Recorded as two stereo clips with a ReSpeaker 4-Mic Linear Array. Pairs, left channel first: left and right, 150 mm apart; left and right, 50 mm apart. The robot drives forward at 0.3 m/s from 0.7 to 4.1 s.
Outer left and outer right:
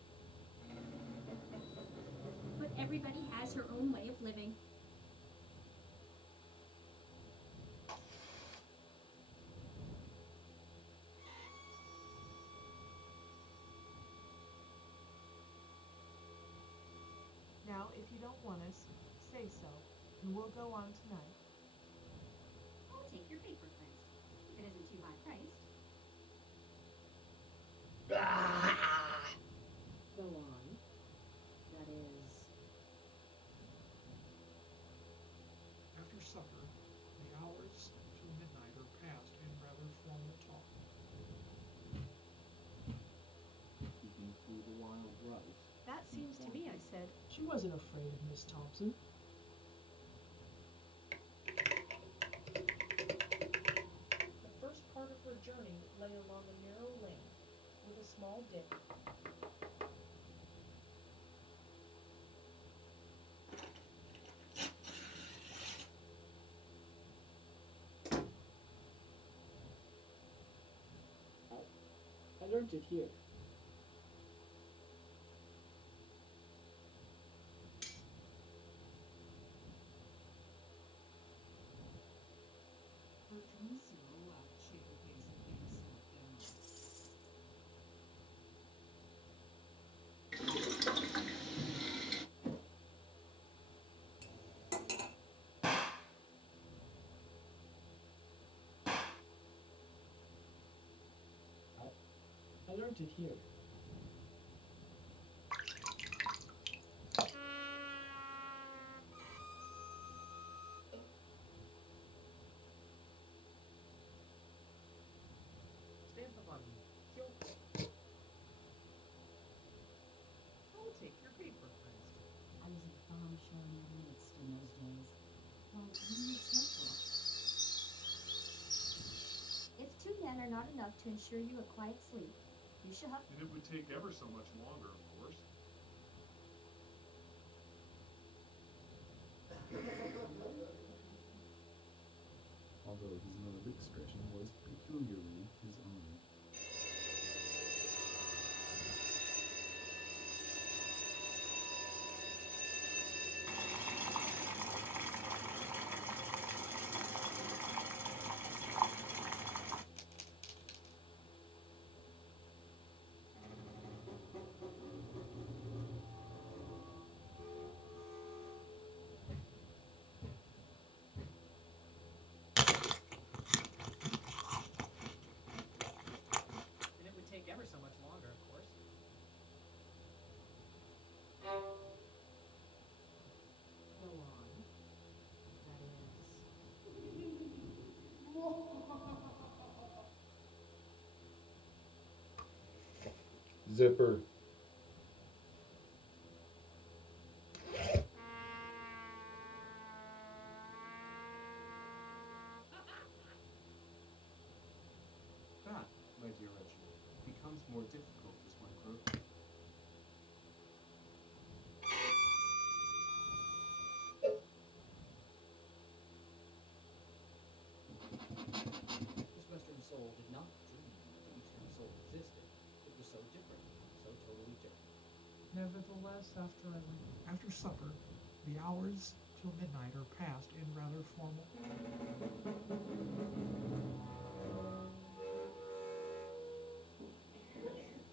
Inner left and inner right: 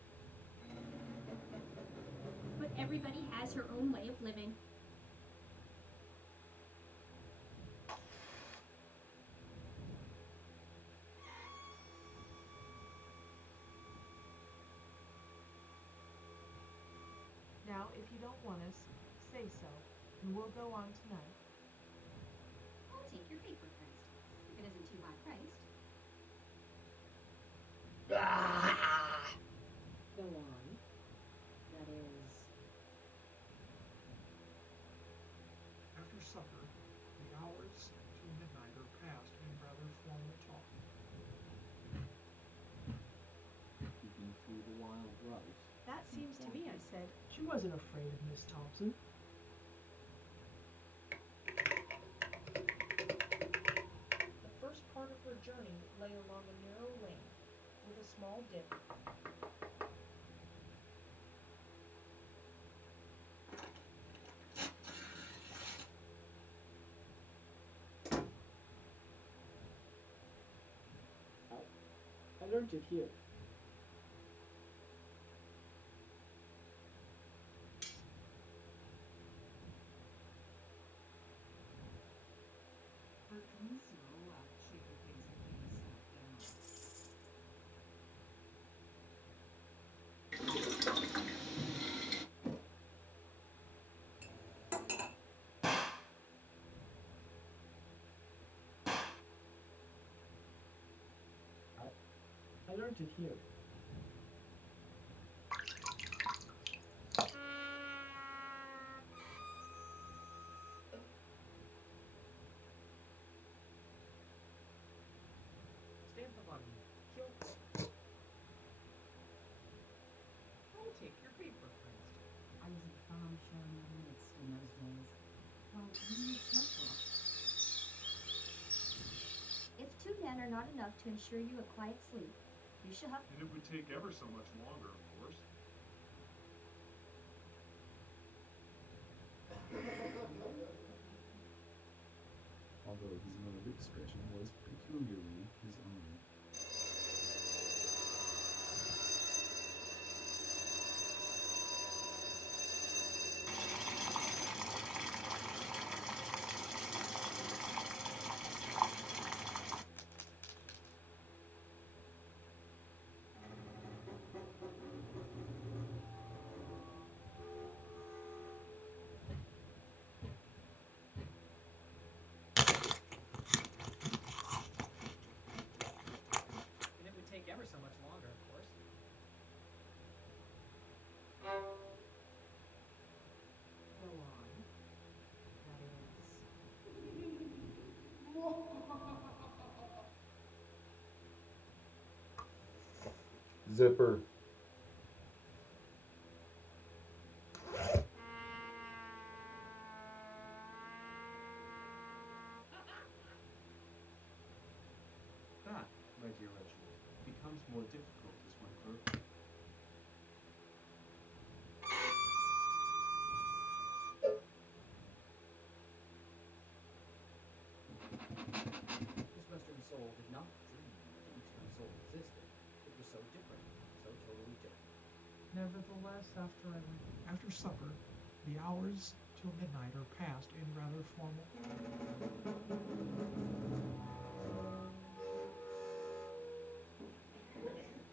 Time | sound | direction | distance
0.6 | a squeak | 10° right (ahead or behind) | 2.5 m
2.6 | a woman speaking | 25° right (ahead or behind) | 2 m
7.9 | a crack | 25° left (ahead or behind) | 2 m
11.2 | a violin | 40° right (ahead or behind) | 1.6 m
17.6 | a woman speaking | 20° left (ahead or behind) | 1.1 m
22.9 | a woman speaking | 10° right (ahead or behind) | 1.5 m
28.1 | a scream | centre (ahead or behind) | 3 m
30.1 | a woman speaking | 25° right (ahead or behind) | 4 m
35.9 | a man speaking | 45° right (ahead or behind) | 1.5 m
41.9 | a thud | 40° right (ahead or behind) | 0.6 m
44.0 | a man speaking | 30° right (ahead or behind) | 3 m
45.9 | a woman speaking | centre (ahead or behind) | 1.3 m
47.3 | a woman speaking | 35° left (ahead or behind) | 1.2 m
51.1 | typing on a keyboard | 45° right (ahead or behind) | 0.7 m
54.4 | a woman speaking | 20° right (ahead or behind) | 4.5 m
58.7 | knocking | 45° right (ahead or behind) | 1.2 m
63.5 | tearing paper | 55° right (ahead or behind) | 3 m
68.0 | a door slam | centre (ahead or behind) | 2.5 m
71.5 | a man speaking | 40° right (ahead or behind) | 2.5 m
77.8 | cutlery clinking | 5° left (ahead or behind) | 1.4 m
83.3 | a woman speaking | 40° left (ahead or behind) | 2 m
86.4 | keys jangling | 5° right (ahead or behind) | 4 m
90.3 | boiling | centre (ahead or behind) | 1.7 m
92.4 | a thud | 5° right (ahead or behind) | 3.5 m
94.2 | cutlery clinking | 40° right (ahead or behind) | 1.4 m
95.6 | a gunshot | 5° right (ahead or behind) | 1.0 m
101.8 | a man speaking | 40° left (ahead or behind) | 1.7 m
105.5 | dripping | 5° right (ahead or behind) | 0.6 m
107.3 | a trumpet | 40° right (ahead or behind) | 1.3 m
109.1 | a violin | 20° right (ahead or behind) | 1.1 m
110.9 | a cowbell | 40° right (ahead or behind) | 0.6 m
116.1 | a man speaking | 10° right (ahead or behind) | 2.5 m
117.4 | writing | 70° left (ahead or behind) | 0.6 m
120.7 | a woman speaking | 20° right (ahead or behind) | 2 m
122.6 | a woman speaking | 40° left (ahead or behind) | 1.9 m
125.9 | a bird | 25° left (ahead or behind) | 0.5 m
129.8 | a woman speaking | 20° left (ahead or behind) | 1.3 m
133.3 | a man speaking | 30° right (ahead or behind) | 1.8 m
139.5 | laughter | 20° right (ahead or behind) | 3.5 m
142.8 | a man speaking | 10° left (ahead or behind) | 2 m
146.5 | a bell | 75° right (ahead or behind) | 1.3 m
153.5 | boiling | 15° right (ahead or behind) | 0.8 m
160.0 | a pop | 45° left (ahead or behind) | 1.5 m
163.3 | a squeak | 40° right (ahead or behind) | 4 m
169.3 | a thud | 15° left (ahead or behind) | 1.9 m
172.6 | chewing | 5° right (ahead or behind) | 0.6 m
177.0 | a man speaking | 5° right (ahead or behind) | 1.9 m
181.4 | a violin | 35° right (ahead or behind) | 1.5 m
183.9 | a woman speaking | 30° left (ahead or behind) | 1.3 m
186.8 | laughter | 20° right (ahead or behind) | 3.5 m
192.4 | a zipper | 75° left (ahead or behind) | 0.8 m
198.1 | a trumpet | 5° right (ahead or behind) | 3 m
202.7 | laughter | centre (ahead or behind) | 3.5 m
205.7 | a man speaking | 20° left (ahead or behind) | 1.7 m
209.1 | snoring | 30° right (ahead or behind) | 0.7 m
211.8 | a violin | 60° right (ahead or behind) | 1.2 m
214.2 | a cowbell | 45° right (ahead or behind) | 2.5 m
217.9 | breathing | 35° right (ahead or behind) | 0.6 m
219.3 | a man speaking | 45° right (ahead or behind) | 3 m
225.5 | a woman speaking | 25° left (ahead or behind) | 1.8 m
227.2 | a man speaking | 20° right (ahead or behind) | 1.2 m
231.5 | a squeak | 15° left (ahead or behind) | 1.0 m
237.0 | footsteps | 55° right (ahead or behind) | 1.4 m